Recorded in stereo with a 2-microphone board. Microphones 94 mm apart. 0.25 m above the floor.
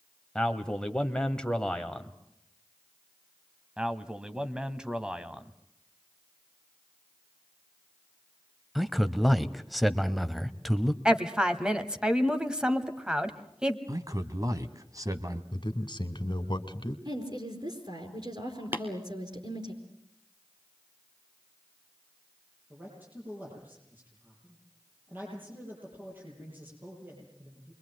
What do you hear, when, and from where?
0.3 s a man speaking: 10° left (ahead or behind), 1.4 m
3.8 s a man speaking: 10° right (ahead or behind), 1.3 m
8.8 s a man speaking: centre (ahead or behind), 0.9 m
11.1 s a woman speaking: 10° right (ahead or behind), 1.6 m
13.9 s a man speaking: 40° right (ahead or behind), 1.6 m
15.5 s a man speaking: 55° left (ahead or behind), 1.9 m
17.1 s a woman speaking: 55° right (ahead or behind), 4.5 m
18.7 s tapping: 25° right (ahead or behind), 1.9 m
22.7 s a man speaking: 20° right (ahead or behind), 8.5 m